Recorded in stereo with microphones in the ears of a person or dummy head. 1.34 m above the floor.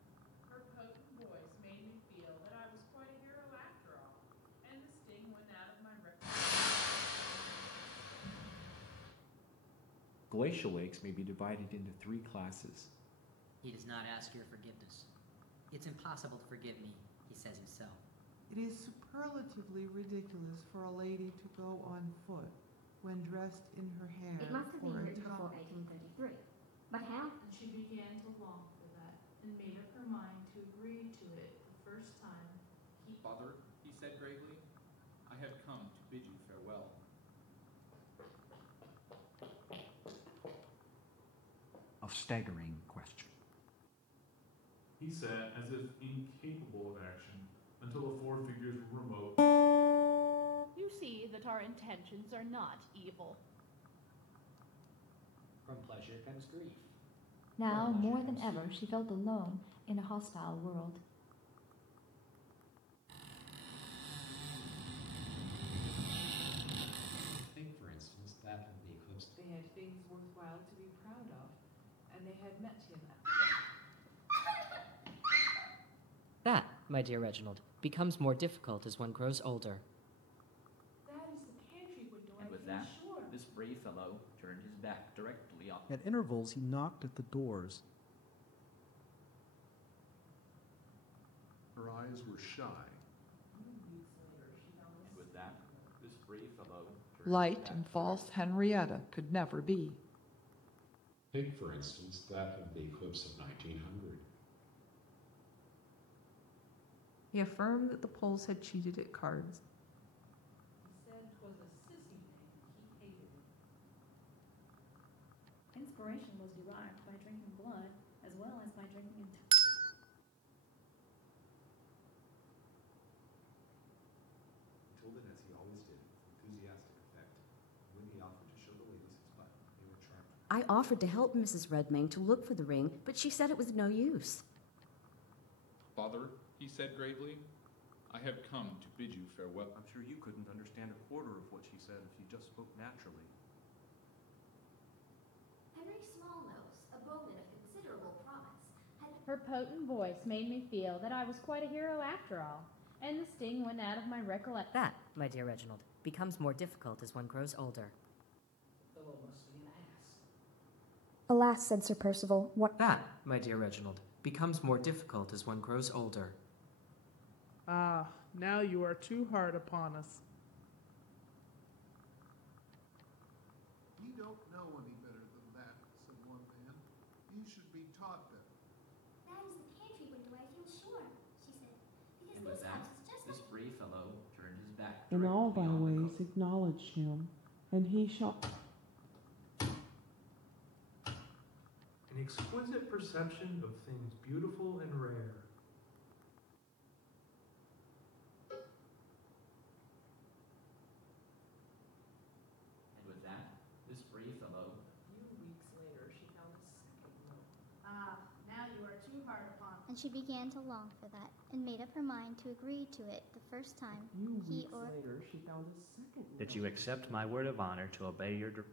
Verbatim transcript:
Her potent voice made me feel that I was quite a hero after all, and the sting went out of my reputation. Glacial lakes may be divided into three classes. He does not ask your forgiveness. It's impossible to forgive me, he says himself. It is superlatively ridiculous for a lady to go on foot when dressed in her hair. It must have been written before eighteen thirty-three. But how? And she began to long for that, and made up her mind to agree to it the first time he... Father, he said gravely, I have come to bid you farewell. A staggering question. He sat as if incapable of action until the four figures were remote. You see that our intentions are not evil. From pleasure comes grief. Now, more than ever, she felt alone in a hostile world. Think, for instance, that of the eclipse. They had things worthwhile to be proud of, and they had met him at... That, my dear Reginald, becomes more difficult as one grows older. That is the pantry window, and with that, sure. This brave fellow turned his back directly up. At intervals, he knocked at the doors. Her eyes were shy. And with that, this brave fellow turned Light his back and false Henrietta could never be. Take, for instance, that of the eclipse of nineteen hundred. He affirmed that the Poles had cheated at cards. He said 'twas a sissy thing. He hated it. Inspiration was derived by drinking blood as well as by drinking into... He told it as he always did, with enthusiastic effect. When he offered to show the ladies his button, they were charmed. I offered to help Missus Redmayne to look for the ring, but she said it was no use. Father, he said gravely, I have come to bid you farewell. I'm sure you couldn't understand a quarter of what she said if you just spoke naturally. Henry Smallnose, a bowman of considerable promise, had... Her potent voice made me feel that I was quite a hero after all, and the sting went out of my recollection. That, my dear Reginald, becomes more difficult as one grows older. The fellow must be an ass. Alas, said Sir Percival, what... That, my dear Reginald, becomes more difficult as one grows older. Ah, now you are too hard upon us. You don't know any better than that, said one man. You should be taught better. That is the pantry window, I feel sure, she said. Because and with that, just this like... brave fellow turned his back. And all by ways acknowledged him, and he shall... An exquisite perception of things beautiful and rare. And with that, this brave fellow... A few weeks later, she found a second note. Ah, now you are too hard upon... And she began to long for that, and made up her mind to agree to it the first time. A few he weeks or... later, she found a second note. That you accept my word of honor to obey your...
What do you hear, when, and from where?
0.5 s a woman speaking: 75° left (ahead or behind), 6.5 m
6.2 s breathing: 55° left (ahead or behind), 7 m
10.3 s a man speaking: 35° left (ahead or behind), 1.4 m
13.6 s a man speaking: 65° right (ahead or behind), 1.9 m
18.5 s a woman speaking: 80° right, 1.6 m
24.4 s a woman speaking: 85° right, 1.8 m
27.4 s a woman speaking: 60° left (ahead or behind), 4.5 m
33.2 s a man speaking: 50° right (ahead or behind), 3 m
37.9 s running footsteps: 20° left (ahead or behind), 5 m; by 41.8 s 25° left (ahead or behind), 9 m
42.0 s a man speaking: 5° left (ahead or behind), 0.9 m
45.0 s a man speaking: 50° left (ahead or behind), 4 m
49.4 s a guitar: 40° left (ahead or behind), 0.5 m
50.8 s a woman speaking: 25° right (ahead or behind), 1.0 m
55.7 s a man speaking: 25° right (ahead or behind), 3.5 m
57.6 s a woman speaking: 20° left (ahead or behind), 1.5 m
63.1 s a squeak: 55° right (ahead or behind), 2 m
67.5 s a man speaking: 50° left (ahead or behind), 4 m
69.4 s a woman speaking: centre (ahead or behind), 4.5 m
73.2 s a scream: 15° right (ahead or behind), 3 m
76.5 s a man speaking: 30° right (ahead or behind), 0.6 m
81.1 s a woman speaking: 5° right (ahead or behind), 5.5 m
82.4 s a man speaking: 45° left (ahead or behind), 2.5 m
85.9 s a man speaking: 20° left (ahead or behind), 0.5 m
91.8 s a man speaking: 80° left, 2 m
93.3 s a woman speaking: 75° left (ahead or behind), 8 m
95.0 s a man speaking: 10° right (ahead or behind), 3 m
97.2 s a woman speaking: 5° left (ahead or behind), 0.9 m
101.3 s a man speaking: 25° right (ahead or behind), 5 m
107.3 s a woman speaking: 80° left, 1.0 m
110.8 s a woman speaking: 35° left (ahead or behind), 6.5 m
115.8 s a woman speaking: 30° left (ahead or behind), 3 m
119.5 s a bell: 30° right (ahead or behind), 0.6 m
124.9 s a man speaking: 55° left (ahead or behind), 4.5 m
130.5 s a woman speaking: 75° left (ahead or behind), 0.8 m
136.0 s a man speaking: 40° left (ahead or behind), 1.8 m
139.8 s a man speaking: 75° left (ahead or behind), 2.0 m
145.7 s a woman speaking: 85° right, 4 m
149.3 s a woman speaking: 15° left (ahead or behind), 0.9 m
154.7 s a man speaking: 50° left (ahead or behind), 0.6 m
158.8 s a man speaking: centre (ahead or behind), 5.5 m
161.3 s a woman speaking: 15° right (ahead or behind), 0.5 m
162.8 s a man speaking: 85° left, 1.2 m
167.7 s a woman speaking: 35° left (ahead or behind), 0.5 m
174.0 s a man speaking: 80° right, 2.5 m
179.3 s a woman speaking: 80° left, 7 m
182.3 s a man speaking: 80° right, 3.5 m
185.1 s a woman speaking: 25° right (ahead or behind), 0.7 m
188.4 s an alarm clock: 20° left (ahead or behind), 2.5 m
192.1 s a man speaking: 75° left (ahead or behind), 4.5 m
198.5 s a cowbell: 40° left (ahead or behind), 2.5 m
202.9 s a man speaking: 65° right (ahead or behind), 4.5 m
204.9 s a woman speaking: 80° left, 6 m
207.8 s a woman speaking: 85° right, 3.5 m
209.9 s a woman speaking: 20° right (ahead or behind), 0.8 m
213.9 s a woman speaking: 60° right (ahead or behind), 1.2 m
216.4 s a man speaking: 15° right (ahead or behind), 1.2 m